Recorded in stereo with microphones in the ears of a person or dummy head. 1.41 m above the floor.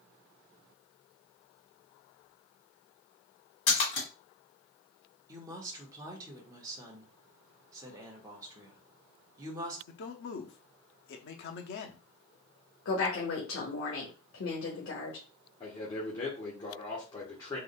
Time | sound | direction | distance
3.7 | a splash | 45° left (ahead or behind) | 1.6 m
5.3 | a woman speaking | 20° right (ahead or behind) | 1.2 m
9.9 | a man speaking | 65° left (ahead or behind) | 0.7 m
12.8 | a woman speaking | 75° left (ahead or behind) | 1.2 m
15.6 | a man speaking | 25° left (ahead or behind) | 1.1 m